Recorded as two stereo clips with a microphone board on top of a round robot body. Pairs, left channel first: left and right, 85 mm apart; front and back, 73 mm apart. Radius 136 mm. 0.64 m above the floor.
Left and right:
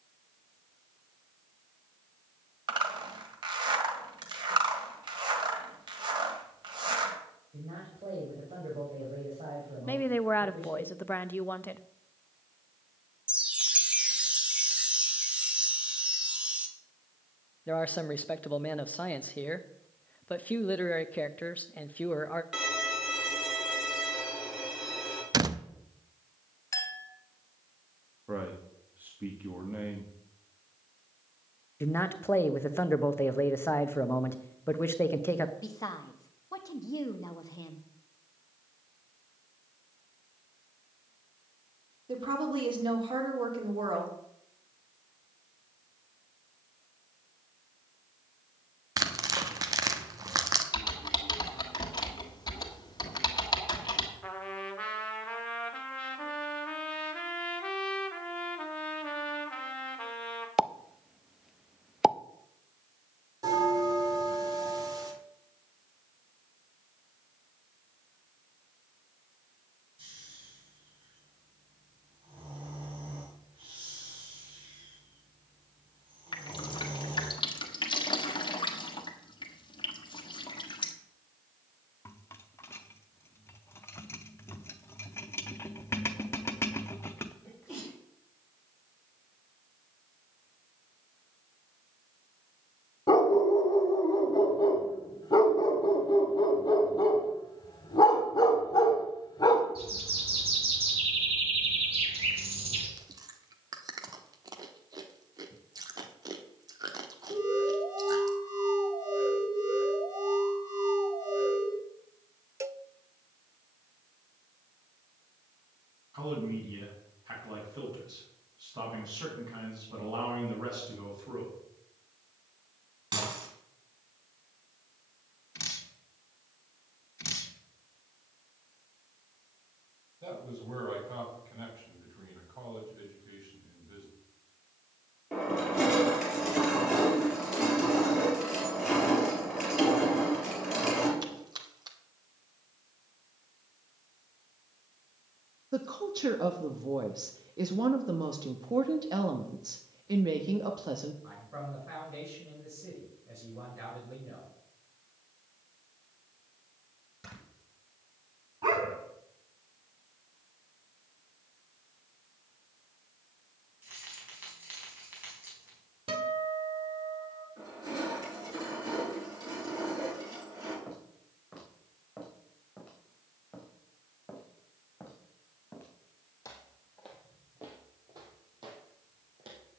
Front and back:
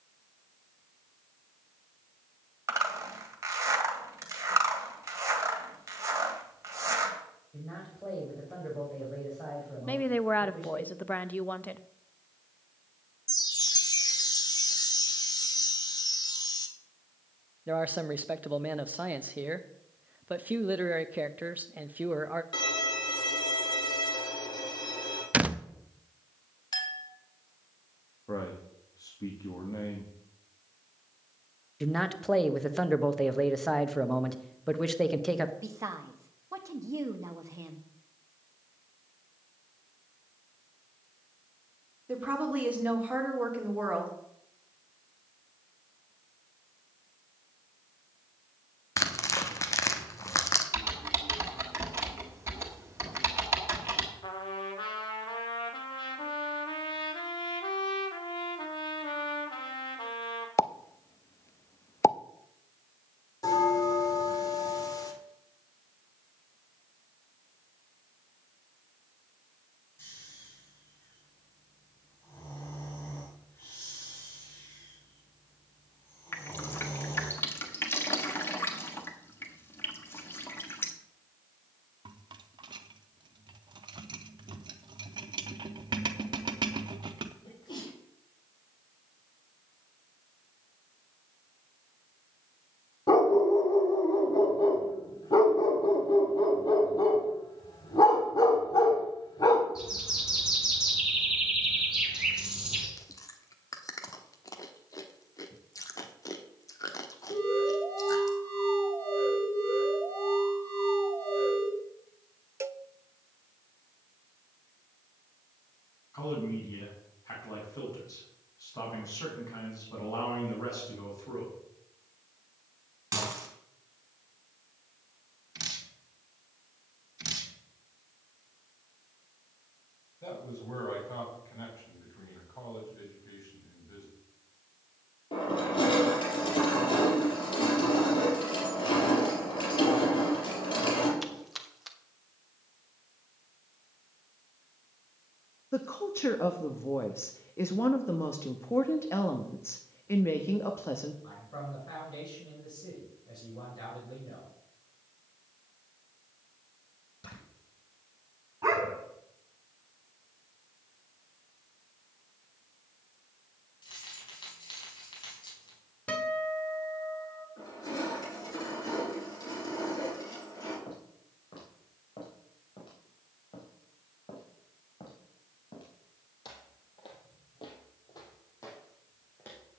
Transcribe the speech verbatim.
Do not play with the thunderbolt they have laid aside for a moment. Maybe they were out of boys of the brand you wanted. There are some respectable men of science here, but few literary characters and fewer art. Right. Speak your name. Do not play with the thunderbolt they have laid aside for a moment, but which they can take up. Besides, what can you know of him? There probably is no harder work in the world. Colored media act like filters, stopping certain kinds but allowing the rest to go through. That was where I caught the connection between a college education and business. The culture of the voice is one of the most important elements in making a pleasant. I'm from the Foundation in the city, as you undoubtedly know.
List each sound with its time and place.
2.7 s a zipper: 130° right, 1.5 m
7.5 s a man speaking: 80° right, 3.5 m
9.9 s a woman speaking: 45° left, 0.7 m
13.3 s a chime: 15° right, 1.3 m
17.7 s a man speaking: 145° left, 0.7 m
22.5 s a violin: 10° right, 2.5 m
25.3 s a door slam: 115° right, 0.6 m
26.7 s a clink: 30° left, 2.5 m
28.3 s a man speaking: 25° right, 1.7 m
31.8 s a man speaking: 85° left, 1.1 m
35.6 s a woman speaking: 135° left, 1.2 m
42.1 s a woman speaking: 110° right, 2.5 m
49.0 s tearing paper: 45° right, 1.3 m
50.7 s typing on a keyboard: 125° left, 1.6 m
54.2 s a trumpet: 10° left, 1.5 m
60.6 s a pop: 10° right, 0.6 m
63.4 s a bell: 40° right, 1.8 m
70.0 s snoring: 60° right, 6 m
76.3 s dripping: 60° left, 1.3 m
82.0 s a rattle: 155° left, 0.7 m
87.4 s a sneeze: 5° right, 4 m
93.1 s a dog barking: 40° left, 1.6 m
99.8 s a bird: 100° right, 3 m
103.0 s chewing: 45° right, 1.3 m
107.3 s an alarm: 50° right, 4.5 m
112.6 s a cowbell: 135° right, 0.6 m
116.1 s a man speaking: 45° right, 6.5 m
123.1 s dishes clattering: 130° right, 3.5 m
125.5 s dripping: 145° left, 1.4 m
130.2 s a man speaking: 45° right, 6 m
135.3 s crushing: 5° right, 4 m
141.2 s a splash: 95° right, 1.5 m
145.7 s a woman speaking: 55° right, 1.1 m
151.2 s a man speaking: 30° right, 7 m
157.2 s snoring: straight ahead, 7 m
158.6 s a dog barking: 130° right, 3 m
163.8 s keys jangling: 20° right, 4 m
166.1 s a guitar: 70° right, 2.5 m
167.6 s crushing: 40° right, 7.5 m
170.9 s footsteps: straight ahead, 5.5 m; by 175.9 s 15° left, 3 m
176.4 s footsteps: 30° left, 2.0 m; by 179.8 s 70° right, 3.5 m